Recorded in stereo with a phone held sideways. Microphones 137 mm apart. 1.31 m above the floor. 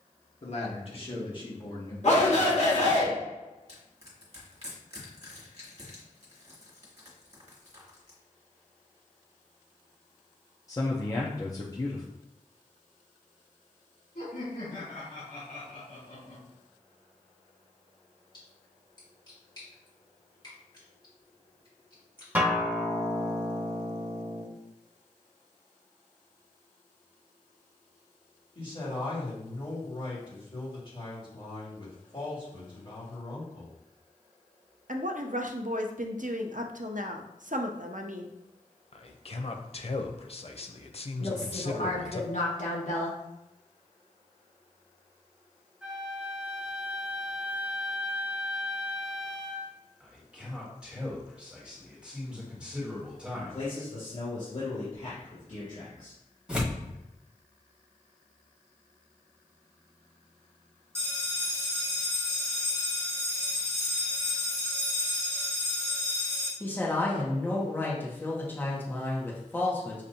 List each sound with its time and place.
0.4 s a man speaking: 55° left (ahead or behind), 1.3 m; by 1.9 s 30° left (ahead or behind), 1.8 m
2.0 s a shout: 55° left (ahead or behind), 1.9 m
3.7 s crushing: 50° right (ahead or behind), 1.5 m
10.7 s a man speaking: 25° left (ahead or behind), 0.6 m
14.2 s laughter: 80° left, 2.5 m
18.3 s a splash: 35° left (ahead or behind), 2 m
22.4 s a guitar: 15° right (ahead or behind), 1.0 m
28.6 s a man speaking: 35° left (ahead or behind), 2 m
34.9 s a woman speaking: 70° right (ahead or behind), 0.5 m
38.9 s a man speaking: 45° left (ahead or behind), 0.6 m
41.2 s a woman speaking: 65° left (ahead or behind), 1.5 m
45.8 s a flute: 5° right (ahead or behind), 1.0 m
50.0 s a man speaking: 10° right (ahead or behind), 1.5 m
53.4 s a man speaking: 60° left (ahead or behind), 2 m
56.5 s tearing paper: 5° right (ahead or behind), 1.4 m
61.0 s a bell: 20° right (ahead or behind), 1.5 m
66.6 s a man speaking: 15° left (ahead or behind), 1.0 m